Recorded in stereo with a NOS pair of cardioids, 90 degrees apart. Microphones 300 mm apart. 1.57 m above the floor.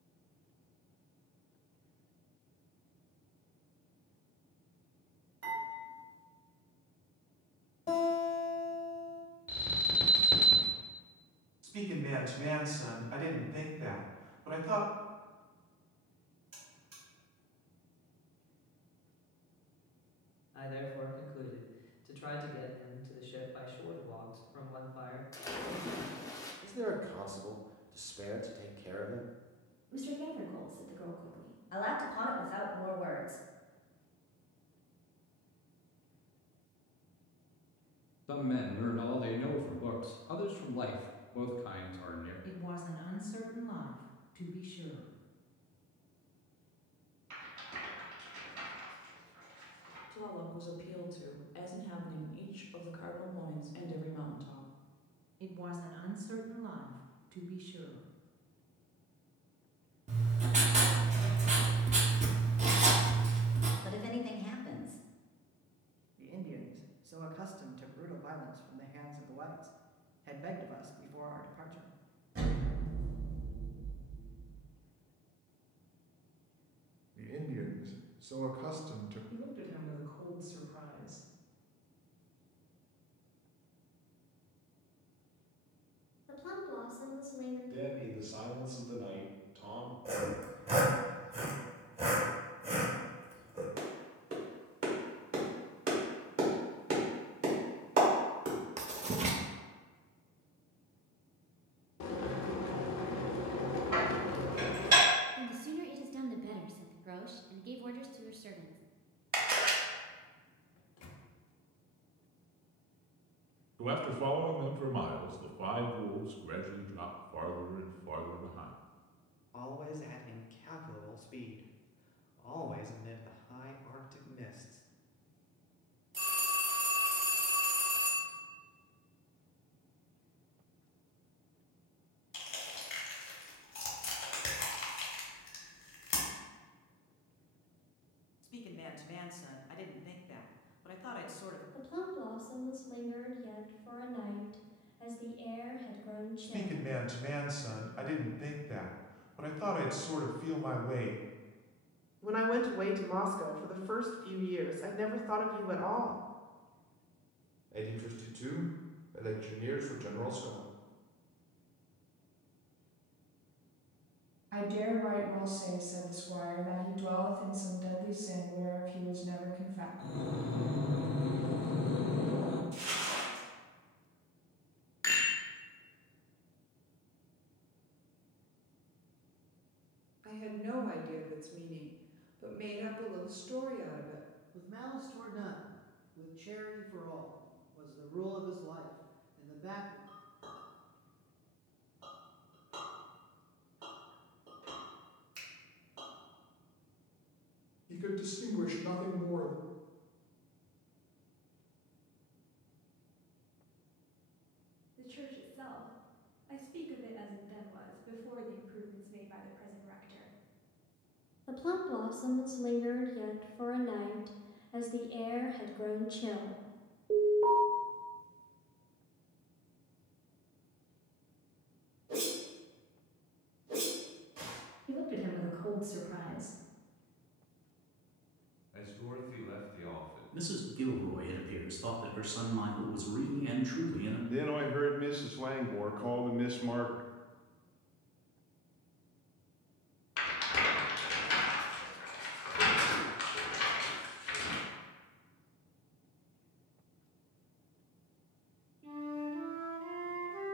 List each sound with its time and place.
5.4 s dishes clattering: 55° right, 1.9 m
7.9 s a guitar: 25° left, 0.8 m
9.5 s an alarm: 5° right, 0.8 m
11.6 s a man speaking: 70° right, 1.5 m
16.5 s a buzzer: 50° right, 1.9 m
20.5 s a man speaking: 65° left, 1.0 m
25.3 s a splash: 10° left, 0.5 m
26.6 s a man speaking: 10° right, 0.6 m
29.9 s a woman speaking: 60° right, 0.9 m
31.7 s a woman speaking: 30° left, 0.9 m
38.3 s a man speaking: 50° left, 0.5 m
42.4 s a woman speaking: 30° left, 0.9 m
47.3 s a rattle: 65° right, 1.7 m
50.1 s a woman speaking: 55° left, 0.8 m
55.4 s a woman speaking: 50° right, 0.7 m
60.1 s writing: 25° right, 0.7 m
63.8 s a woman speaking: 5° left, 0.8 m
66.2 s a man speaking: 35° right, 0.6 m
72.3 s an explosion: 50° right, 1.6 m
77.2 s a man speaking: 35° right, 0.6 m
79.3 s a woman speaking: 55° right, 1.6 m
86.3 s a woman speaking: 60° left, 1.1 m
87.7 s a man speaking: 45° right, 1.5 m
90.0 s sawing: 20° right, 0.9 m
93.8 s a clap: 50° right, 1.2 m
98.8 s writing: 25° right, 0.5 m
102.0 s boiling: 60° left, 0.6 m
103.9 s dishes clattering: 60° right, 1.9 m
105.4 s a woman speaking: 35° right, 0.5 m
109.3 s a camera shutter: 30° right, 0.7 m
110.8 s a microwave: 55° left, 0.6 m
113.8 s a man speaking: 50° right, 0.6 m
119.5 s a man speaking: 25° left, 0.6 m
126.1 s a phone ringing: 40° right, 1.5 m
132.3 s crushing: 40° left, 1.0 m
138.4 s a man speaking: 65° left, 0.6 m
141.7 s a woman speaking: 15° left, 0.9 m
146.4 s a man speaking: straight ahead, 0.9 m
152.2 s a woman speaking: 5° right, 0.7 m
157.7 s a man speaking: 25° right, 0.9 m
164.5 s a woman speaking: 45° right, 1.6 m
170.0 s breathing: 60° left, 0.8 m
172.7 s crumpling: 65° right, 1.4 m
175.0 s a rattle: 10° left, 0.5 m
180.2 s a woman speaking: 30° right, 0.8 m
184.5 s a man speaking: 70° right, 0.6 m
190.1 s a clink: 65° right, 1.5 m
195.3 s a finger snap: 55° right, 1.3 m
197.9 s a woman speaking: 60° left, 1.0 m
205.0 s a woman speaking: 55° right, 0.9 m
211.5 s a woman speaking: 15° left, 0.7 m
217.1 s an alarm: 25° right, 0.9 m
222.1 s a whoosh: 70° right, 1.3 m
224.9 s a woman speaking: 65° right, 2.0 m
228.7 s a man speaking: 50° left, 1.1 m
230.3 s a man speaking: 55° right, 0.8 m
234.3 s a man speaking: 5° right, 0.5 m
240.2 s a rattle: 55° left, 1.0 m
248.8 s a flute: 15° right, 0.5 m